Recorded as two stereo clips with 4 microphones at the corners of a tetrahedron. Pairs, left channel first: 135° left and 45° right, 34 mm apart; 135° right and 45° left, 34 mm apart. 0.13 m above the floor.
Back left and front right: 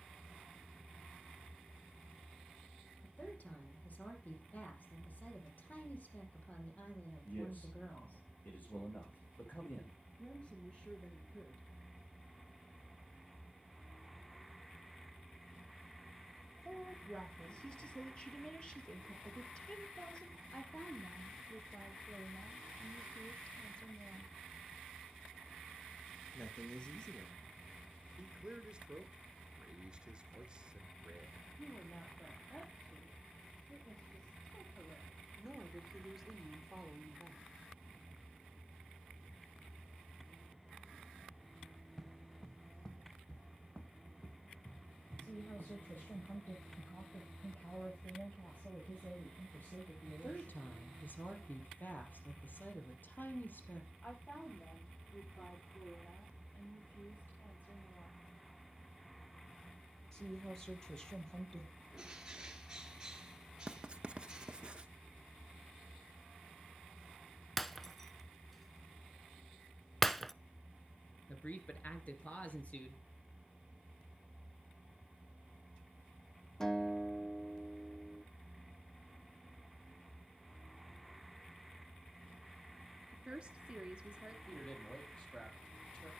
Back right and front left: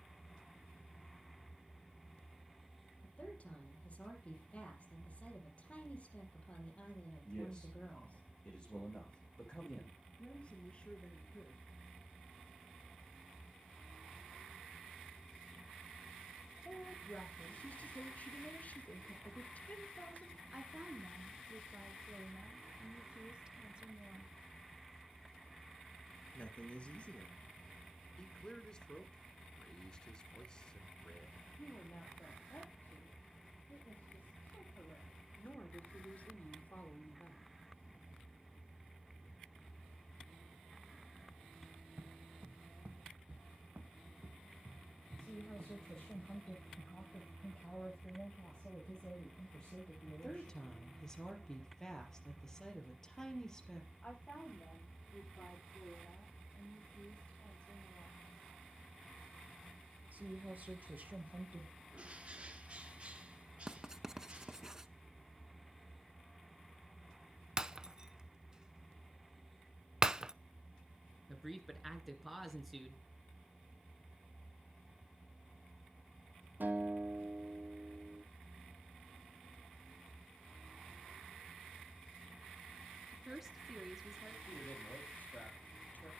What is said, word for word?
The third time, his heart beat fast at the sight of a tiny speck upon the eyelid of yes. one of the girls. It is well enough, but come in. Ransom was sure that it could. Oh, Raffles used to say that she diminished his income over ten thousand. I found one, replied Florina, and refused to answer more. Nothing is easier. He cleared his throat, raised his voice, and read. You were not that up to it. It was just temporary. Nor did he lose the name following that. See how Sir Tristram conquered Three Castle with his aid and persuaded the others. Third time, his heart beat fast at the sight of a tiny speck. I found them, replied Florina, and refused to answer more. See how Sir Tristram hunted. A brief but active pause ensued. The first series was held here. Scrap.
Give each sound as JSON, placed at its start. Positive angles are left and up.
{"t": 3.0, "sound": "a woman speaking", "azimuth_deg": 170, "distance_m": 5.0}
{"t": 7.2, "sound": "a man speaking", "azimuth_deg": 160, "distance_m": 8.5}
{"t": 10.2, "sound": "a woman speaking", "azimuth_deg": 180, "distance_m": 2.0}
{"t": 16.6, "sound": "a woman speaking", "azimuth_deg": -170, "distance_m": 3.0}
{"t": 20.5, "sound": "a woman speaking", "azimuth_deg": 90, "distance_m": 2.0}
{"t": 26.3, "sound": "a man speaking", "azimuth_deg": -170, "distance_m": 2.0}
{"t": 28.2, "sound": "a man speaking", "azimuth_deg": -85, "distance_m": 1.3}
{"t": 31.6, "sound": "a woman speaking", "azimuth_deg": -160, "distance_m": 4.0}
{"t": 35.4, "sound": "a woman speaking", "azimuth_deg": -130, "distance_m": 2.0}
{"t": 41.8, "sound": "footsteps", "azimuth_deg": 50, "distance_m": 1.0}
{"t": 45.2, "sound": "a woman speaking", "azimuth_deg": 155, "distance_m": 9.0}
{"t": 50.1, "sound": "a woman speaking", "azimuth_deg": 150, "distance_m": 4.0}
{"t": 54.0, "sound": "a woman speaking", "azimuth_deg": 165, "distance_m": 9.0}
{"t": 60.1, "sound": "a woman speaking", "azimuth_deg": 65, "distance_m": 3.5}
{"t": 61.9, "sound": "a bird", "azimuth_deg": 20, "distance_m": 2.0}
{"t": 63.7, "sound": "writing", "azimuth_deg": -15, "distance_m": 0.8}
{"t": 67.6, "sound": "breaking glass", "azimuth_deg": 55, "distance_m": 0.6}
{"t": 71.3, "sound": "a man speaking", "azimuth_deg": 130, "distance_m": 2.5}
{"t": 76.6, "sound": "a guitar", "azimuth_deg": 60, "distance_m": 0.9}
{"t": 83.1, "sound": "a woman speaking", "azimuth_deg": -20, "distance_m": 1.4}
{"t": 84.5, "sound": "a man speaking", "azimuth_deg": -165, "distance_m": 4.5}